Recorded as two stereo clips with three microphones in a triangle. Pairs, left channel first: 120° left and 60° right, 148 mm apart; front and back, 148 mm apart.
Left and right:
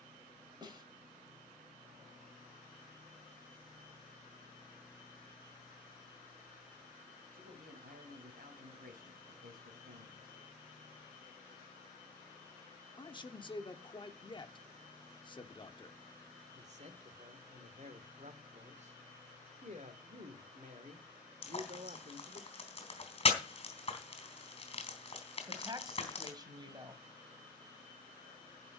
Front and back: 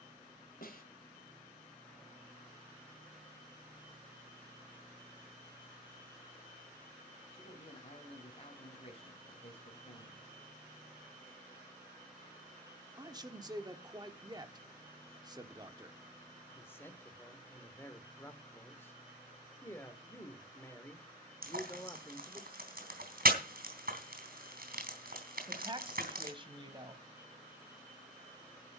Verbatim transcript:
She will be an island without immigration, a place for families. I shouldn't say that quite yet, said the doctor. He said to her in a very gruff voice. Here, you, Mary, you go up into the... The tax situation, you know.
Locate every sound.
0.6 s a snare drum: 5° right, 3 m
7.3 s a man speaking: 45° right, 2.5 m
13.0 s a man speaking: 140° left, 1.3 m
16.6 s a man speaking: 70° right, 1.7 m
21.4 s frying: 170° left, 3.5 m
25.5 s a woman speaking: 125° right, 2.5 m